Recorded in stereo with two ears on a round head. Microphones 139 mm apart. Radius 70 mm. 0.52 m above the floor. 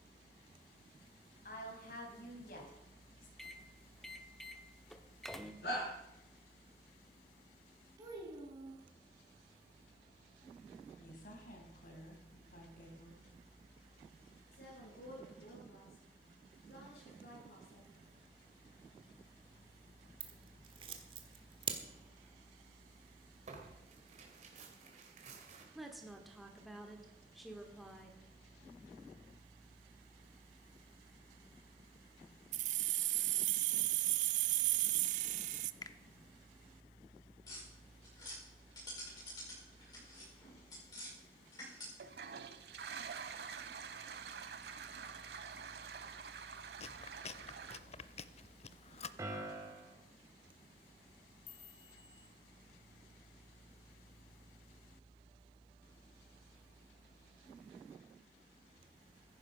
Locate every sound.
1.4 s a woman speaking: 60° left (ahead or behind), 4.5 m
3.4 s a microwave: centre (ahead or behind), 1.0 m
5.6 s a shout: 75° left (ahead or behind), 7 m
8.0 s a child speaking: 25° right (ahead or behind), 4 m
11.0 s a woman speaking: 65° left (ahead or behind), 4 m
14.5 s a woman speaking: 80° left, 8 m
20.2 s scissors: 35° right (ahead or behind), 1.6 m
23.5 s tearing paper: 50° right (ahead or behind), 3 m
25.8 s a woman speaking: centre (ahead or behind), 1.4 m
32.5 s keys jangling: 50° right (ahead or behind), 0.5 m
35.8 s a finger snap: 25° left (ahead or behind), 0.6 m
37.5 s tapping: 25° left (ahead or behind), 9.5 m
42.0 s a toilet flushing: 80° right, 1.0 m
46.8 s chewing: 45° left (ahead or behind), 0.6 m
49.2 s a piano: 20° right (ahead or behind), 1.7 m
51.5 s a chime: 30° left (ahead or behind), 1.9 m